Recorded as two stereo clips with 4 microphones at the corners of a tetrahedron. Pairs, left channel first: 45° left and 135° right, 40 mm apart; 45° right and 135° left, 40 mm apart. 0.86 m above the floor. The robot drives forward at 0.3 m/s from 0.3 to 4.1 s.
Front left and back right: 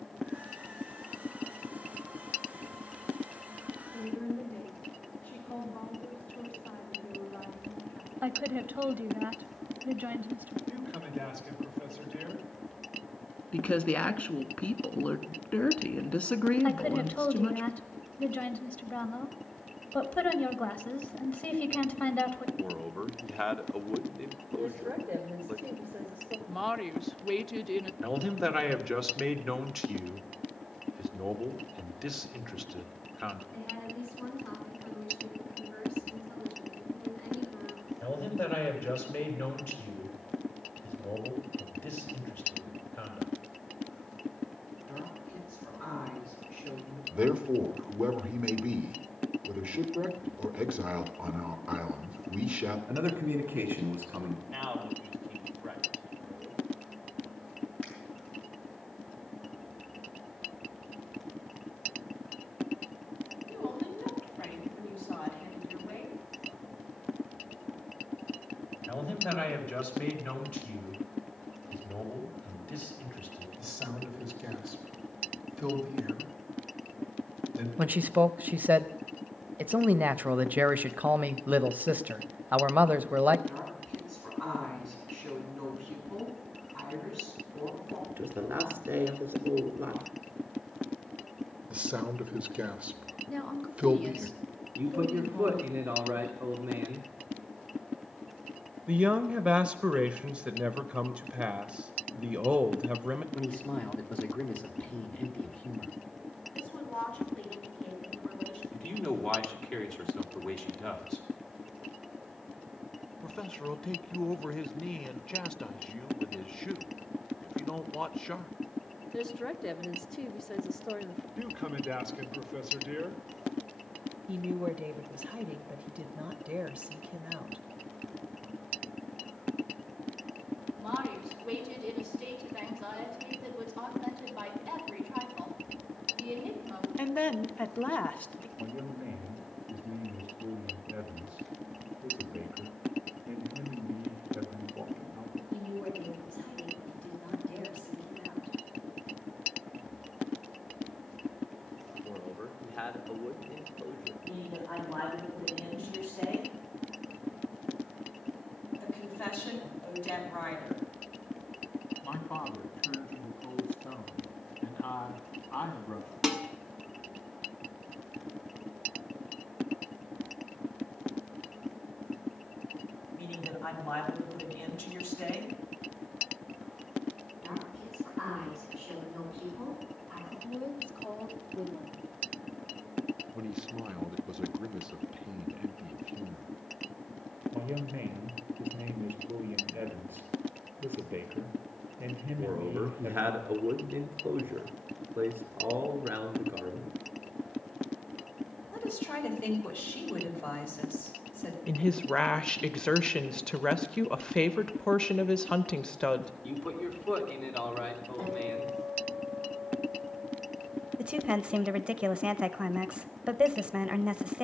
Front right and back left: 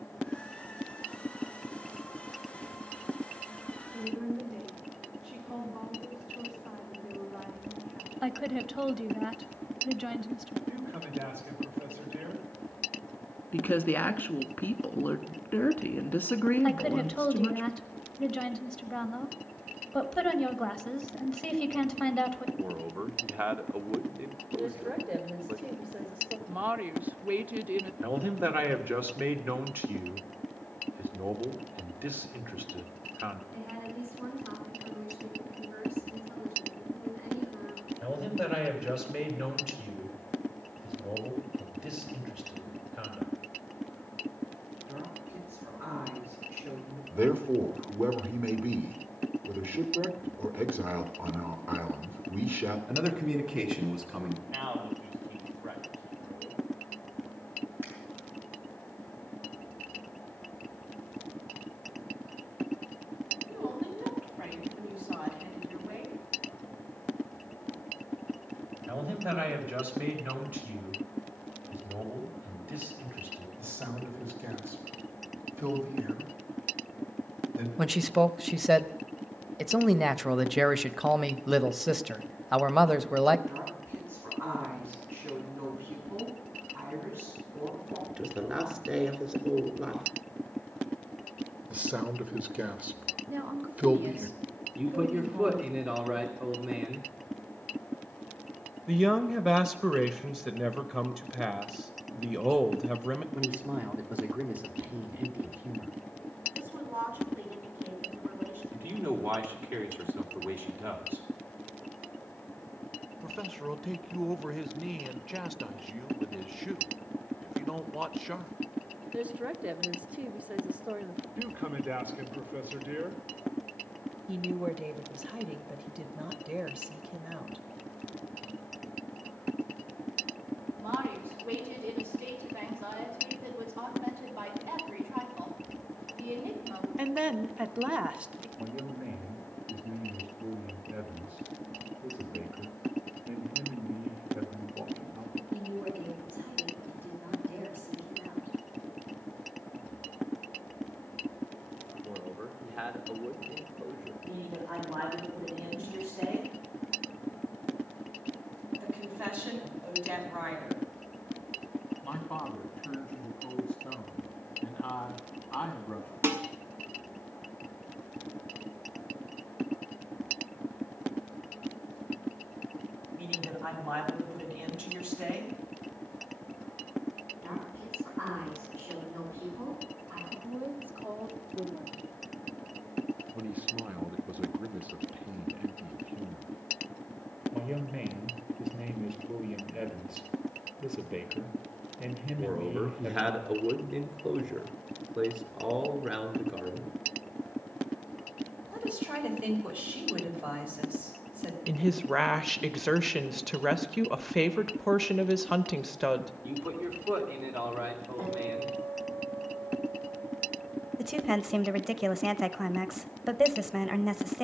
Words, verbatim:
I could have told you that, rejoined Mister You come and ask him, Professor Dare. Because the actual people are dirty and disagreeable. I could have told you that, rejoined Mister Brownlow. But put on your glasses and see if you can't find out what... Moreover, he had a wood enclosure. Direct evidence, too, besides Marius waited in a... Tell him that I have just made known to you his noble and disinterested conduct. They had at least one topic on which they could converse intelligently with any verb. Tell him that I have just made known to you his noble and disinterested conduct. Dark pits for eyes show you. Therefore, whoever he may be, whether shipwrecked or exiled on our island, we shall... Another communication was coming. Now the news came right. You only looked frank when you saw it headed your way. Tell him that I have just made known to you his noble and disinterested. The sound of his gasp filled the air. Then when she spoke, she said, "It's only natural that Jerry should call me little sister. Our mothers were like..." Dark pits for eyes showed no pupil, iris, or fault. It was the last day of his old life. The sound of his gasp now, Uncle filled the air. You put your foot in it all right, old man. The young have aspirations that never come to pass. The old have rem... When he smiled, it was a grimace of pain and good humor. This would logically indicate that the relation... Do you know why she carries herself the way she does? Professor will take you over his knee and chastise you with his shoe if you don't watch sharp. There's direct evidence, too, besides the story of the... Do come and ask him, Professor dear. He knew where David was hiding, but he did not dare seek him out. Marius waited in a state of anxiety that was augmented by every trifle. The enigma... And then, at last... A young man, his name was William Evans, was a baker, and him and me have been walking out. He knew where David was hiding, but he did not dare seek him out. Moreover, he had a wood enclosure. Meaning that I'm liable to put an end to your stay? The Confession of Odette Rider. My father turned to a cold stone, and I, I have roughed. I'm liable to put an end to your stay? Dark pits for eyes showed no people. The wood was called woodland. When he smiled, it was a grimace of pain empty of humor. A young man, his name is William Evans, was a baker, and him Moreover, and me he had a wooden enclosure placed all round the garden. Let us try to think what she would advise us. In his rash exertions to rescue a favored portion of his hunting stud. You put your foot in it all right, old man. The twopence seemed a ridiculous anticlimax, but businessmen are necessarily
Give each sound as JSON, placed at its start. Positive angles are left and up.
{"t": 3.9, "sound": "a woman speaking", "azimuth_deg": 65, "distance_m": 1.8}
{"t": 8.2, "sound": "a woman speaking", "azimuth_deg": -145, "distance_m": 0.7}
{"t": 10.7, "sound": "a man speaking", "azimuth_deg": 130, "distance_m": 3.0}
{"t": 13.5, "sound": "a woman speaking", "azimuth_deg": 0, "distance_m": 0.9}
{"t": 16.6, "sound": "a woman speaking", "azimuth_deg": 25, "distance_m": 1.1}
{"t": 22.6, "sound": "a man speaking", "azimuth_deg": 120, "distance_m": 0.7}
{"t": 24.6, "sound": "a woman speaking", "azimuth_deg": 170, "distance_m": 2.5}
{"t": 26.5, "sound": "a woman speaking", "azimuth_deg": 130, "distance_m": 0.6}
{"t": 28.0, "sound": "a man speaking", "azimuth_deg": 140, "distance_m": 1.2}
{"t": 33.5, "sound": "a woman speaking", "azimuth_deg": 105, "distance_m": 8.5}
{"t": 38.0, "sound": "a man speaking", "azimuth_deg": 60, "distance_m": 5.0}
{"t": 44.9, "sound": "a woman speaking", "azimuth_deg": 100, "distance_m": 8.0}
{"t": 47.1, "sound": "a man speaking", "azimuth_deg": 165, "distance_m": 1.7}
{"t": 52.9, "sound": "a man speaking", "azimuth_deg": -160, "distance_m": 2.0}
{"t": 54.5, "sound": "a man speaking", "azimuth_deg": 130, "distance_m": 4.0}
{"t": 57.8, "sound": "a finger snap", "azimuth_deg": 110, "distance_m": 6.0}
{"t": 63.5, "sound": "a woman speaking", "azimuth_deg": 85, "distance_m": 6.5}
{"t": 68.9, "sound": "a man speaking", "azimuth_deg": 95, "distance_m": 4.0}
{"t": 73.6, "sound": "a man speaking", "azimuth_deg": 135, "distance_m": 3.5}
{"t": 77.8, "sound": "a man speaking", "azimuth_deg": -140, "distance_m": 0.6}
{"t": 83.5, "sound": "a woman speaking", "azimuth_deg": 125, "distance_m": 9.5}
{"t": 88.1, "sound": "a woman speaking", "azimuth_deg": -160, "distance_m": 3.0}
{"t": 91.7, "sound": "a man speaking", "azimuth_deg": 175, "distance_m": 1.0}
{"t": 93.3, "sound": "a woman speaking", "azimuth_deg": 115, "distance_m": 1.5}
{"t": 94.8, "sound": "a man speaking", "azimuth_deg": -160, "distance_m": 2.0}
{"t": 98.9, "sound": "a man speaking", "azimuth_deg": -155, "distance_m": 0.7}
{"t": 103.3, "sound": "a man speaking", "azimuth_deg": 90, "distance_m": 1.9}
{"t": 106.5, "sound": "a woman speaking", "azimuth_deg": 100, "distance_m": 6.0}
{"t": 108.7, "sound": "a man speaking", "azimuth_deg": 115, "distance_m": 2.5}
{"t": 113.2, "sound": "a man speaking", "azimuth_deg": 45, "distance_m": 0.6}
{"t": 119.1, "sound": "a woman speaking", "azimuth_deg": 110, "distance_m": 0.6}
{"t": 121.4, "sound": "a man speaking", "azimuth_deg": 145, "distance_m": 1.3}
{"t": 124.3, "sound": "a woman speaking", "azimuth_deg": -175, "distance_m": 1.0}
{"t": 130.8, "sound": "a woman speaking", "azimuth_deg": 130, "distance_m": 3.5}
{"t": 137.0, "sound": "a woman speaking", "azimuth_deg": 80, "distance_m": 0.8}
{"t": 138.6, "sound": "a man speaking", "azimuth_deg": 155, "distance_m": 1.5}
{"t": 145.5, "sound": "a woman speaking", "azimuth_deg": 105, "distance_m": 5.5}
{"t": 152.0, "sound": "a man speaking", "azimuth_deg": 90, "distance_m": 1.1}
{"t": 154.2, "sound": "a man speaking", "azimuth_deg": 105, "distance_m": 5.5}
{"t": 158.8, "sound": "a woman speaking", "azimuth_deg": 85, "distance_m": 6.5}
{"t": 162.0, "sound": "a man speaking", "azimuth_deg": 10, "distance_m": 1.1}
{"t": 166.2, "sound": "dishes clattering", "azimuth_deg": 135, "distance_m": 1.3}
{"t": 173.2, "sound": "a man speaking", "azimuth_deg": 75, "distance_m": 5.0}
{"t": 177.4, "sound": "a woman speaking", "azimuth_deg": 130, "distance_m": 8.0}
{"t": 180.3, "sound": "a woman speaking", "azimuth_deg": 100, "distance_m": 1.4}
{"t": 183.3, "sound": "a man speaking", "azimuth_deg": 160, "distance_m": 0.7}
{"t": 187.5, "sound": "a man speaking", "azimuth_deg": -155, "distance_m": 2.5}
{"t": 192.4, "sound": "a man speaking", "azimuth_deg": -155, "distance_m": 2.0}
{"t": 198.7, "sound": "a woman speaking", "azimuth_deg": 80, "distance_m": 4.0}
{"t": 201.7, "sound": "a woman speaking", "azimuth_deg": 40, "distance_m": 0.7}
{"t": 206.4, "sound": "a man speaking", "azimuth_deg": 100, "distance_m": 3.0}
{"t": 208.2, "sound": "a guitar", "azimuth_deg": 105, "distance_m": 8.0}
{"t": 211.0, "sound": "a woman speaking", "azimuth_deg": -150, "distance_m": 0.7}